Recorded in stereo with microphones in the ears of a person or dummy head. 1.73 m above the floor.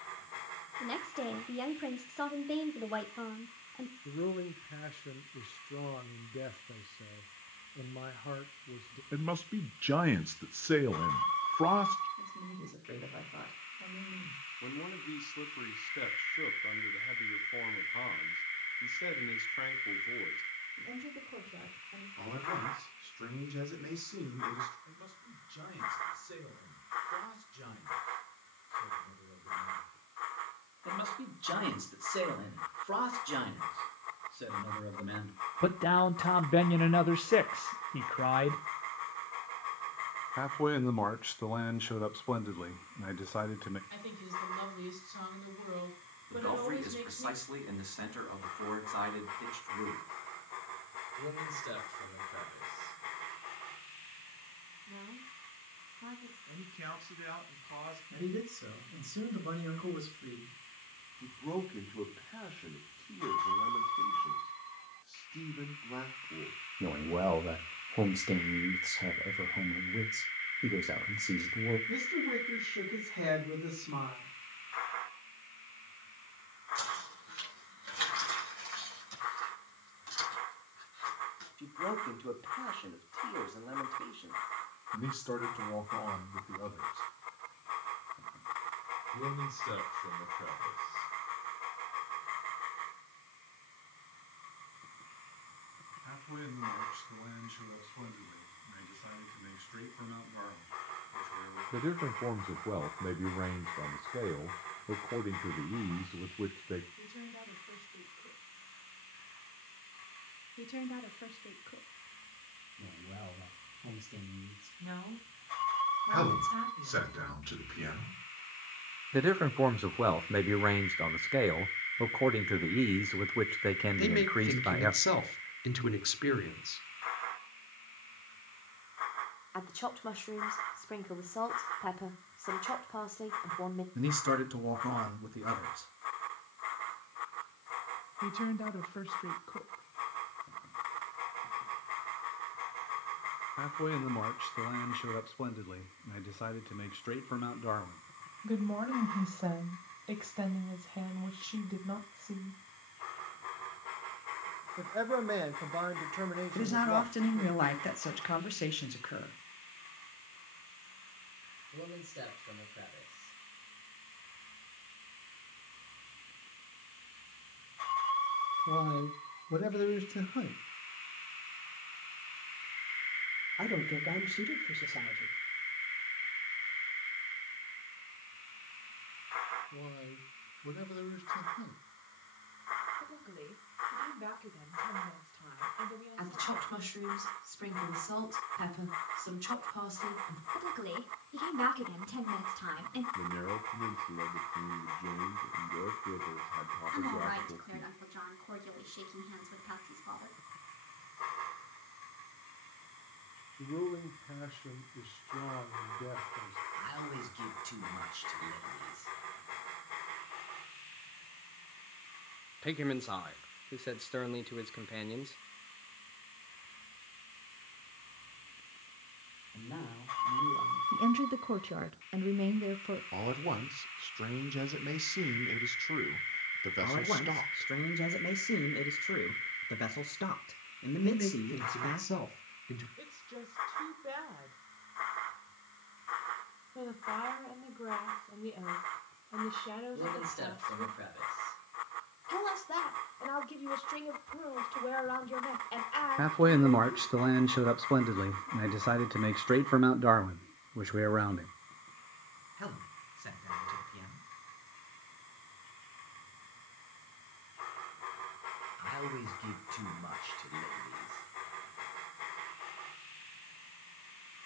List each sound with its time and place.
0.8 s a woman speaking: centre (ahead or behind), 1.3 m
4.0 s a man speaking: 50° left (ahead or behind), 0.5 m
9.1 s a man speaking: 10° right (ahead or behind), 0.7 m
12.2 s a woman speaking: 65° right (ahead or behind), 4 m
14.6 s a man speaking: 45° left (ahead or behind), 1.0 m
20.8 s a woman speaking: 45° right (ahead or behind), 2 m
22.2 s a man speaking: 70° right (ahead or behind), 4.5 m
24.9 s a man speaking: 75° right (ahead or behind), 5 m
30.9 s a man speaking: 55° right (ahead or behind), 4 m
35.6 s a man speaking: 35° left (ahead or behind), 0.7 m
40.4 s a man speaking: 10° left (ahead or behind), 0.9 m
43.9 s a woman speaking: 70° right (ahead or behind), 6 m
46.3 s a man speaking: 80° right, 3.5 m
51.2 s a man speaking: 80° right, 5.5 m
54.9 s a woman speaking: 60° right (ahead or behind), 3.5 m
56.5 s a man speaking: 65° right (ahead or behind), 1.9 m
58.1 s a man speaking: 65° right (ahead or behind), 3.5 m
61.2 s a man speaking: centre (ahead or behind), 2.5 m
66.8 s a man speaking: 15° right (ahead or behind), 1.2 m
71.9 s a woman speaking: 85° right, 4 m
76.8 s knocking: 80° right, 5.5 m
81.6 s a man speaking: 20° right (ahead or behind), 3 m
84.9 s a man speaking: 10° left (ahead or behind), 1.6 m
89.1 s a man speaking: 65° right (ahead or behind), 4 m
96.0 s a man speaking: 80° right, 6.5 m
101.7 s a man speaking: 15° right (ahead or behind), 0.7 m
107.0 s a woman speaking: 75° right (ahead or behind), 5.5 m
110.6 s a woman speaking: 50° left (ahead or behind), 1.0 m
112.8 s a man speaking: 50° right (ahead or behind), 2.5 m
114.8 s a woman speaking: 85° right, 4.5 m
116.1 s a man speaking: 85° right, 5.5 m
119.1 s a man speaking: 15° right (ahead or behind), 0.6 m
124.0 s a man speaking: 60° left (ahead or behind), 1.0 m
129.5 s a woman speaking: 10° left (ahead or behind), 1.5 m
133.9 s a man speaking: 75° right (ahead or behind), 1.0 m
138.2 s a woman speaking: 30° left (ahead or behind), 0.9 m
143.6 s a man speaking: 40° left (ahead or behind), 0.8 m
148.4 s a woman speaking: 25° right (ahead or behind), 1.8 m
154.8 s a man speaking: 20° right (ahead or behind), 1.1 m
156.6 s a woman speaking: 40° left (ahead or behind), 1.2 m
161.7 s a man speaking: 75° right (ahead or behind), 4.5 m
168.7 s a man speaking: 40° left (ahead or behind), 1.0 m
173.6 s a man speaking: 10° right (ahead or behind), 2.5 m
179.7 s a man speaking: 65° left (ahead or behind), 0.8 m
183.0 s a woman speaking: 45° right (ahead or behind), 3 m
186.2 s a woman speaking: 85° right, 6.5 m
190.5 s a woman speaking: 65° right (ahead or behind), 2.5 m
193.2 s a man speaking: 35° left (ahead or behind), 0.9 m
196.9 s a woman speaking: 85° right, 3 m
203.6 s a man speaking: 30° left (ahead or behind), 1.3 m
206.8 s a man speaking: 85° right, 2.5 m
212.6 s a man speaking: centre (ahead or behind), 0.6 m
219.5 s a man speaking: 25° left (ahead or behind), 2 m
220.9 s a woman speaking: 40° right (ahead or behind), 0.5 m
223.1 s a man speaking: 40° right (ahead or behind), 0.9 m
226.8 s a man speaking: 50° left (ahead or behind), 0.7 m
231.0 s a man speaking: 55° left (ahead or behind), 1.5 m
233.0 s a woman speaking: 20° right (ahead or behind), 1.5 m
236.8 s a woman speaking: 10° left (ahead or behind), 2.5 m
239.9 s a man speaking: 60° right (ahead or behind), 4 m
242.3 s a woman speaking: 25° left (ahead or behind), 1.8 m
246.2 s a man speaking: 25° right (ahead or behind), 0.5 m
252.6 s a man speaking: 75° right (ahead or behind), 1.6 m
258.8 s a man speaking: 55° right (ahead or behind), 1.3 m